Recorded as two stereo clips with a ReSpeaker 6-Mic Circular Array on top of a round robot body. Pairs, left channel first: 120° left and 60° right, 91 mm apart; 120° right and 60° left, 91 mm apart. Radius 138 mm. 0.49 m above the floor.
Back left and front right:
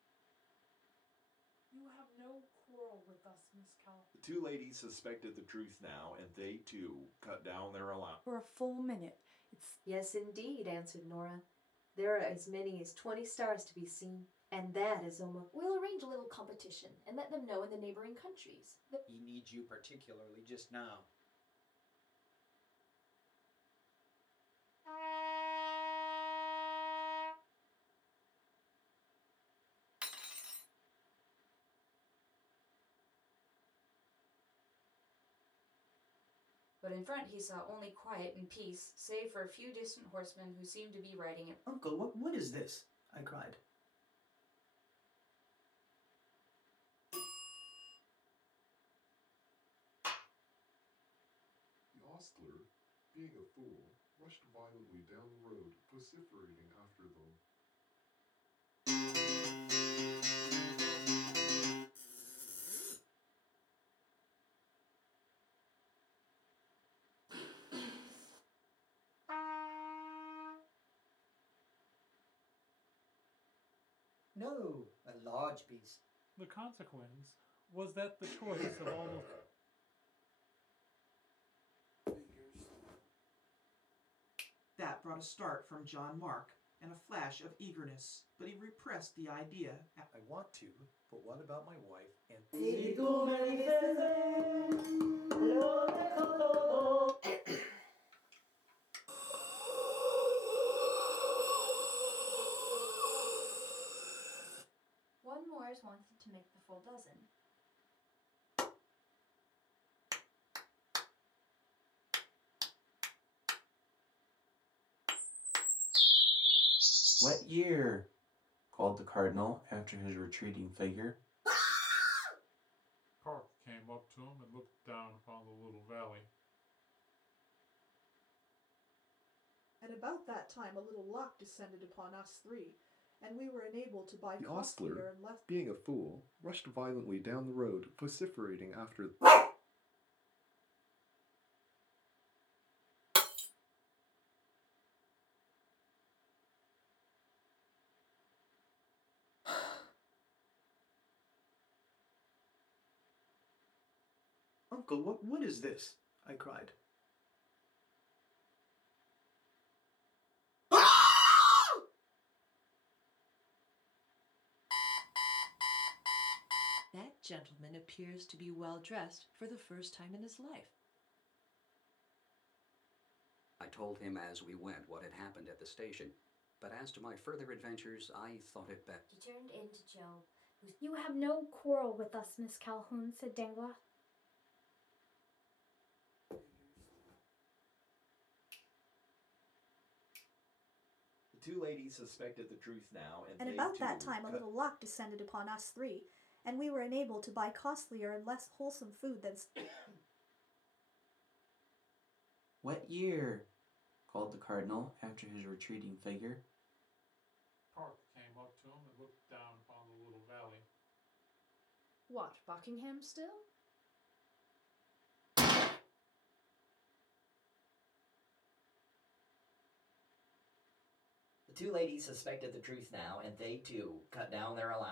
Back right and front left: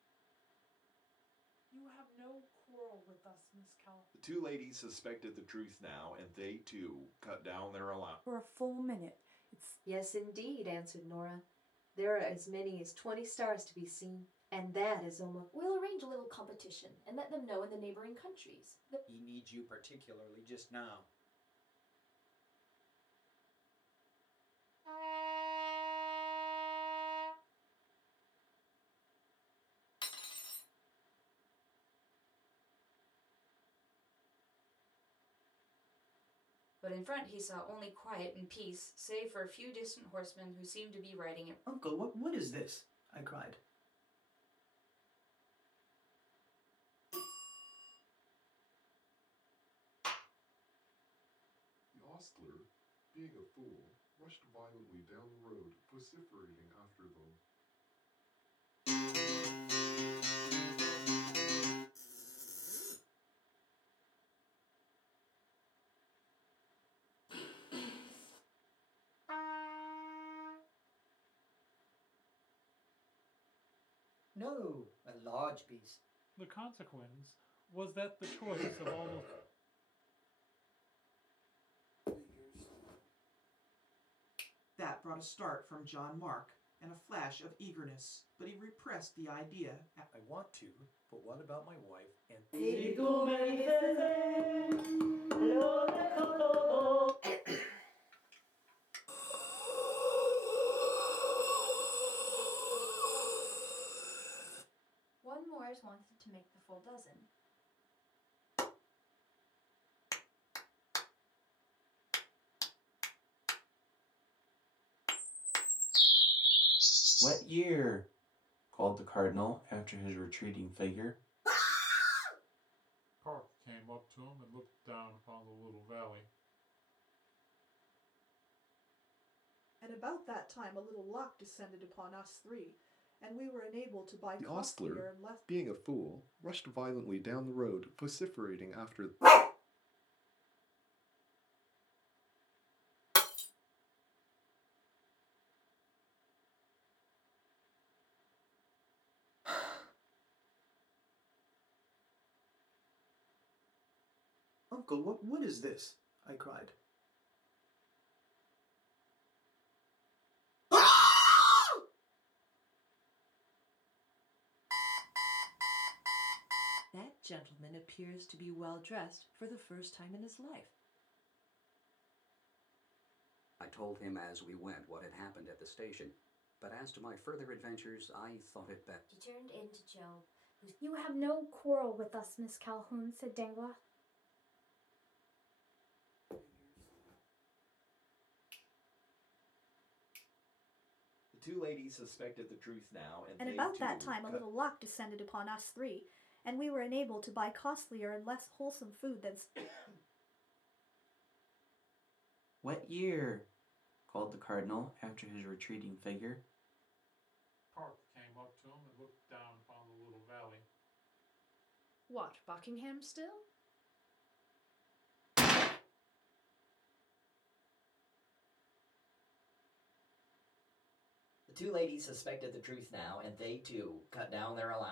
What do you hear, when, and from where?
1.7 s a woman speaking: 45° right, 2 m
4.1 s a man speaking: 20° right, 1.0 m
8.3 s a woman speaking: 20° left, 0.7 m
9.9 s a woman speaking: 10° right, 1.4 m
15.5 s a woman speaking: 95° right, 1.9 m
19.1 s a man speaking: 165° right, 1.2 m
24.9 s a trumpet: 60° left, 1.1 m
30.0 s cutlery clinking: 135° right, 0.6 m
36.8 s a woman speaking: 35° right, 1.9 m
41.7 s a man speaking: 15° right, 1.5 m
47.1 s a bell: 175° right, 0.6 m
50.0 s a gunshot: 50° right, 1.3 m
51.9 s a man speaking: 30° right, 1.8 m
58.9 s a guitar: 110° right, 0.8 m
62.0 s a zipper: 175° right, 0.6 m
67.3 s throat clearing: 95° right, 0.6 m
69.3 s a trumpet: 90° right, 1.9 m
74.3 s a man speaking: 15° right, 1.3 m
76.4 s a man speaking: 70° right, 0.7 m
78.2 s laughter: 25° right, 1.4 m
82.1 s a finger snap: 140° right, 0.8 m
84.8 s a man speaking: 170° right, 1.5 m
90.1 s a man speaking: 80° right, 1.0 m
92.5 s laughter: 50° right, 0.9 m
97.2 s throat clearing: 50° right, 1.7 m
99.1 s a hiss: 85° right, 0.5 m
105.2 s a woman speaking: 90° right, 2 m
108.6 s chopping: 170° right, 1.4 m
110.1 s a clap: 85° right, 0.9 m
115.1 s a bird: 75° right, 0.9 m
117.2 s a man speaking: 95° right, 1.7 m
121.5 s a scream: 75° right, 1.8 m
123.2 s a man speaking: 60° left, 1.2 m
129.8 s a woman speaking: 35° right, 1.2 m
134.4 s a man speaking: 30° right, 0.7 m
139.2 s a dog barking: 30° right, 1.2 m
143.2 s breaking glass: 70° right, 0.6 m
149.4 s breathing: 140° left, 0.6 m
154.7 s a man speaking: 50° left, 0.9 m
160.7 s a scream: 135° right, 1.5 m
164.7 s an alarm clock: 110° left, 0.6 m
166.9 s a woman speaking: 140° right, 0.7 m
173.6 s a man speaking: 155° right, 0.8 m
179.1 s a woman speaking: 85° right, 2.0 m
180.8 s a woman speaking: 75° left, 0.9 m
186.3 s a finger snap: 15° right, 1.1 m
191.3 s a man speaking: 70° right, 1.2 m
193.4 s a woman speaking: 65° right, 0.7 m
199.6 s a cough: 60° right, 1.6 m
202.6 s a man speaking: 50° right, 1.0 m
207.7 s a man speaking: 45° right, 1.8 m
212.1 s a woman speaking: 35° right, 0.9 m
215.4 s a gunshot: 25° right, 0.6 m
221.5 s a man speaking: 110° right, 1.6 m